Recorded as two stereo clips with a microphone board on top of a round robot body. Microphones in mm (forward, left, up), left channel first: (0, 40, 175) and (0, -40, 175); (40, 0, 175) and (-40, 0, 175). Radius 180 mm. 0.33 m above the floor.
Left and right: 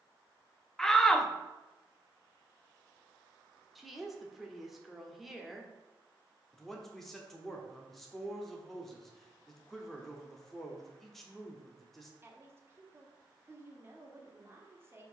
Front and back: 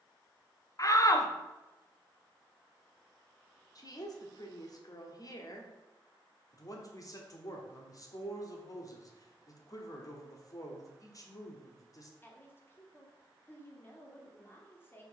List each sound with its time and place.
0.8 s a shout: 5° left, 1.1 m
3.8 s a woman speaking: 5° right, 1.6 m
6.5 s a man speaking: 5° left, 1.8 m
12.2 s a woman speaking: 50° right, 1.7 m